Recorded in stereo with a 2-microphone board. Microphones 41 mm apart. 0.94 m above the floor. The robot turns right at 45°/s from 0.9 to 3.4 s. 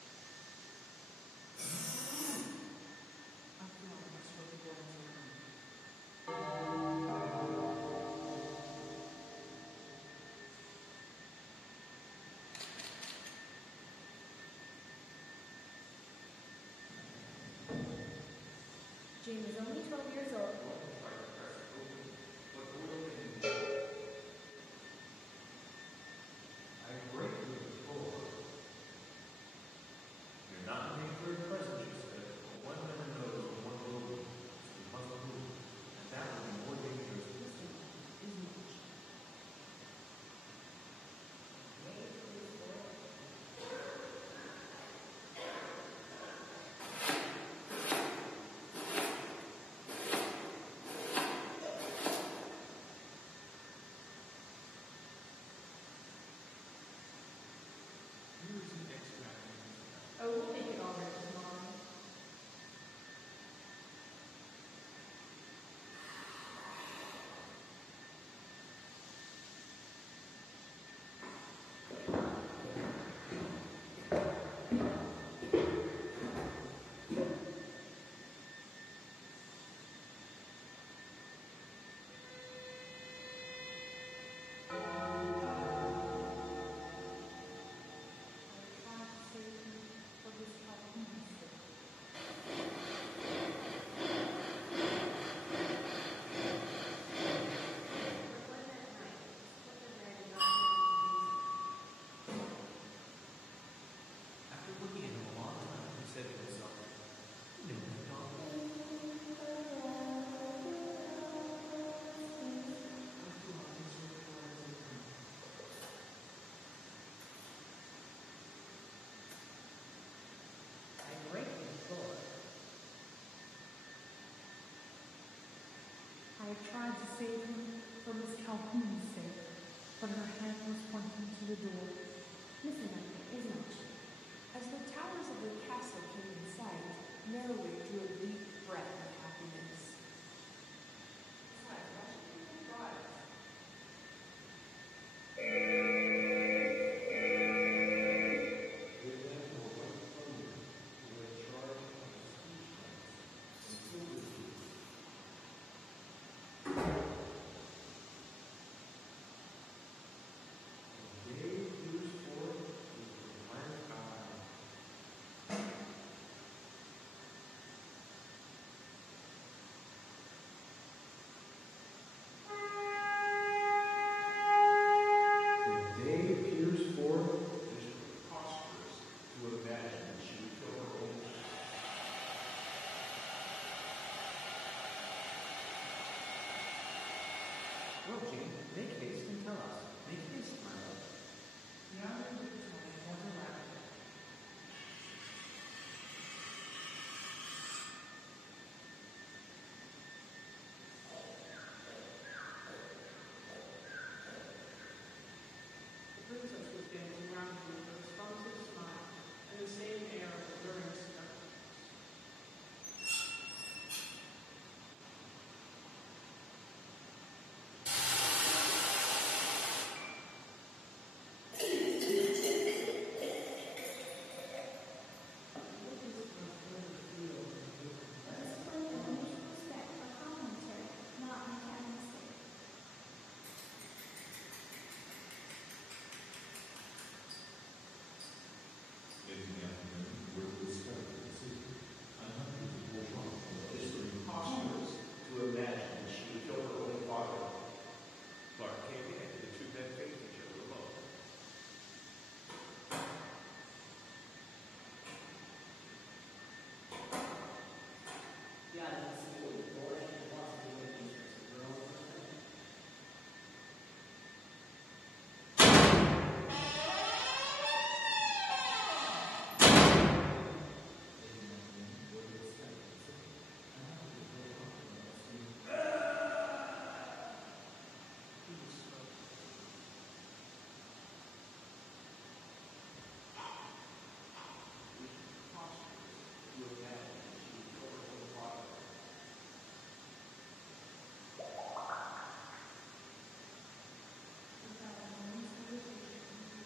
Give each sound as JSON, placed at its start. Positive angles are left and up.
{"t": 1.6, "sound": "a zipper", "azimuth_deg": 15, "distance_m": 1.9}
{"t": 3.6, "sound": "a woman speaking", "side_deg": -55, "distance_m": 0.9}
{"t": 6.3, "sound": "a bell", "side_deg": -15, "distance_m": 0.6}
{"t": 12.5, "sound": "a camera shutter", "side_deg": 35, "distance_m": 0.6}
{"t": 16.9, "sound": "a sliding door", "side_deg": -45, "distance_m": 0.6}
{"t": 19.2, "sound": "a woman speaking", "side_deg": -20, "distance_m": 0.6}
{"t": 20.6, "sound": "a man speaking", "side_deg": -40, "distance_m": 2.0}
{"t": 23.4, "sound": "a cowbell", "side_deg": -35, "distance_m": 1.1}
{"t": 26.8, "sound": "a man speaking", "side_deg": 60, "distance_m": 1.8}
{"t": 30.5, "sound": "a man speaking", "side_deg": -80, "distance_m": 1.2}
{"t": 37.4, "sound": "a woman speaking", "side_deg": -30, "distance_m": 1.0}
{"t": 41.5, "sound": "a man speaking", "side_deg": 60, "distance_m": 1.5}
{"t": 43.6, "sound": "a cough", "side_deg": 55, "distance_m": 1.4}
{"t": 46.8, "sound": "chopping", "side_deg": 40, "distance_m": 0.6}
{"t": 51.6, "sound": "a cowbell", "side_deg": -80, "distance_m": 2.0}
{"t": 58.4, "sound": "a man speaking", "side_deg": 15, "distance_m": 0.8}
{"t": 60.2, "sound": "a woman speaking", "side_deg": -40, "distance_m": 0.7}
{"t": 65.9, "sound": "a hiss", "side_deg": 35, "distance_m": 1.8}
{"t": 71.2, "sound": "footsteps", "side_deg": 60, "distance_m": 1.7}
{"t": 76.2, "sound": "a door slam", "side_deg": 10, "distance_m": 1.1}
{"t": 82.1, "sound": "a violin", "side_deg": -40, "distance_m": 1.2}
{"t": 84.7, "sound": "a bell", "side_deg": 30, "distance_m": 0.9}
{"t": 88.5, "sound": "a woman speaking", "side_deg": -35, "distance_m": 0.9}
{"t": 92.1, "sound": "breathing", "side_deg": 5, "distance_m": 0.6}
{"t": 98.3, "sound": "a woman speaking", "side_deg": -20, "distance_m": 0.8}
{"t": 100.4, "sound": "a bell", "side_deg": -70, "distance_m": 1.9}
{"t": 102.3, "sound": "a snare drum", "side_deg": -50, "distance_m": 1.6}
{"t": 104.5, "sound": "a man speaking", "side_deg": -5, "distance_m": 0.9}
{"t": 108.4, "sound": "singing", "side_deg": 25, "distance_m": 0.6}
{"t": 113.2, "sound": "a woman speaking", "side_deg": -65, "distance_m": 1.3}
{"t": 115.4, "sound": "keys jangling", "side_deg": 35, "distance_m": 0.8}
{"t": 121.0, "sound": "a man speaking", "side_deg": 45, "distance_m": 0.7}
{"t": 126.4, "sound": "a woman speaking", "side_deg": -45, "distance_m": 0.5}
{"t": 132.6, "sound": "a woman speaking", "side_deg": 25, "distance_m": 0.6}
{"t": 134.5, "sound": "a woman speaking", "side_deg": 0, "distance_m": 0.7}
{"t": 141.5, "sound": "a woman speaking", "side_deg": -15, "distance_m": 1.9}
{"t": 145.4, "sound": "an alarm", "side_deg": 45, "distance_m": 0.7}
{"t": 148.9, "sound": "a man speaking", "side_deg": 65, "distance_m": 1.8}
{"t": 153.5, "sound": "keys jangling", "side_deg": 15, "distance_m": 1.4}
{"t": 156.7, "sound": "a door slam", "side_deg": -75, "distance_m": 1.4}
{"t": 160.9, "sound": "a man speaking", "side_deg": -70, "distance_m": 1.2}
{"t": 165.5, "sound": "a snare drum", "side_deg": -15, "distance_m": 1.2}
{"t": 172.4, "sound": "a flute", "side_deg": -60, "distance_m": 1.1}
{"t": 175.7, "sound": "a man speaking", "side_deg": -30, "distance_m": 0.7}
{"t": 177.7, "sound": "a man speaking", "side_deg": -5, "distance_m": 1.1}
{"t": 181.2, "sound": "sawing", "side_deg": 45, "distance_m": 1.4}
{"t": 188.1, "sound": "a man speaking", "side_deg": -40, "distance_m": 0.7}
{"t": 191.9, "sound": "a woman speaking", "side_deg": 65, "distance_m": 1.5}
{"t": 194.7, "sound": "cutlery clinking", "side_deg": 45, "distance_m": 0.7}
{"t": 201.0, "sound": "snoring", "side_deg": -35, "distance_m": 1.1}
{"t": 206.2, "sound": "a woman speaking", "side_deg": 25, "distance_m": 0.9}
{"t": 212.8, "sound": "dishes clattering", "side_deg": 75, "distance_m": 2.0}
{"t": 217.8, "sound": "a hiss", "side_deg": -35, "distance_m": 0.7}
{"t": 219.9, "sound": "a piano", "side_deg": -25, "distance_m": 1.0}
{"t": 221.5, "sound": "a splash", "side_deg": 25, "distance_m": 1.2}
{"t": 225.7, "sound": "a man speaking", "side_deg": -25, "distance_m": 2.0}
{"t": 228.3, "sound": "a woman speaking", "side_deg": 40, "distance_m": 0.8}
{"t": 233.4, "sound": "scissors", "side_deg": -70, "distance_m": 1.3}
{"t": 237.3, "sound": "ticking", "side_deg": -35, "distance_m": 1.6}
{"t": 239.2, "sound": "a man speaking", "side_deg": -65, "distance_m": 1.9}
{"t": 243.7, "sound": "a man speaking", "side_deg": 25, "distance_m": 1.9}
{"t": 248.6, "sound": "a man speaking", "side_deg": -5, "distance_m": 0.8}
{"t": 252.5, "sound": "a door slam", "side_deg": -55, "distance_m": 2.0}
{"t": 258.7, "sound": "a man speaking", "side_deg": -65, "distance_m": 1.7}
{"t": 265.6, "sound": "a door slam", "side_deg": -60, "distance_m": 0.6}
{"t": 271.2, "sound": "a man speaking", "side_deg": -55, "distance_m": 1.3}
{"t": 275.6, "sound": "a shout", "side_deg": 65, "distance_m": 2.0}
{"t": 278.5, "sound": "a man speaking", "side_deg": -25, "distance_m": 0.5}
{"t": 282.9, "sound": "ticking", "side_deg": 50, "distance_m": 1.0}
{"t": 284.9, "sound": "a man speaking", "side_deg": -35, "distance_m": 1.7}
{"t": 291.4, "sound": "a pop", "side_deg": 40, "distance_m": 0.9}
{"t": 294.6, "sound": "a woman speaking", "side_deg": -45, "distance_m": 2.0}